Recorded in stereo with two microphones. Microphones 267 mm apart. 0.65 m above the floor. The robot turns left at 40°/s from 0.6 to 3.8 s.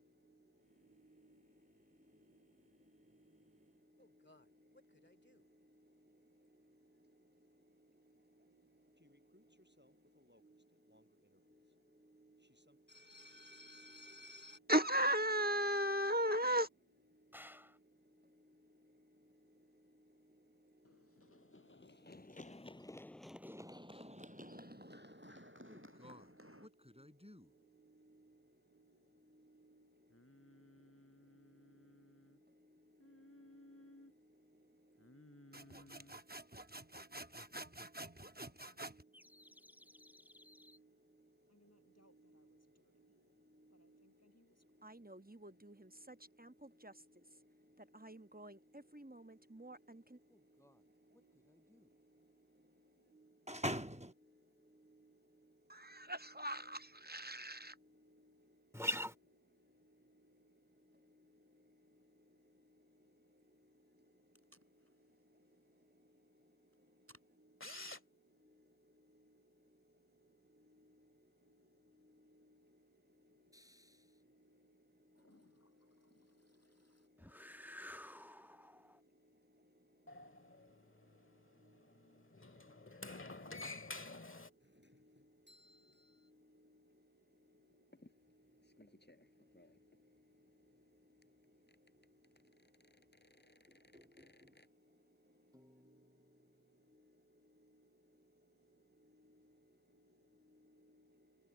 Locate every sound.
4.0 s a man speaking: 40° left (ahead or behind)
9.0 s a man speaking: 40° right (ahead or behind)
12.9 s a bell: 40° right (ahead or behind)
14.7 s a scream: 35° right (ahead or behind)
17.3 s a gunshot: 5° right (ahead or behind)
20.9 s running footsteps: 60° left (ahead or behind); by 26.7 s 55° right (ahead or behind)
25.7 s a man speaking: 20° right (ahead or behind)
30.1 s singing: 55° left (ahead or behind)
35.5 s sawing: 35° right (ahead or behind)
39.1 s a bird: 5° right (ahead or behind)
41.5 s a woman speaking: 70° left (ahead or behind)
44.8 s a woman speaking: 35° right (ahead or behind)
50.3 s a man speaking: 10° left (ahead or behind)
53.5 s a door slam: 25° right (ahead or behind)
55.7 s a cough: 35° right (ahead or behind)
58.7 s a guitar: 10° right (ahead or behind)
64.3 s tape being pulled: 55° right (ahead or behind)
67.6 s a drill: 50° left (ahead or behind)
73.5 s a hiss: 15° right (ahead or behind)
75.2 s a toilet flushing: 70° left (ahead or behind)
77.2 s a whoosh: 5° right (ahead or behind)
80.1 s a sliding door: 50° left (ahead or behind)
84.6 s a doorbell: 40° right (ahead or behind)
87.9 s a squeak: 40° left (ahead or behind)
93.7 s knocking: 25° right (ahead or behind)
95.5 s a piano: 15° right (ahead or behind)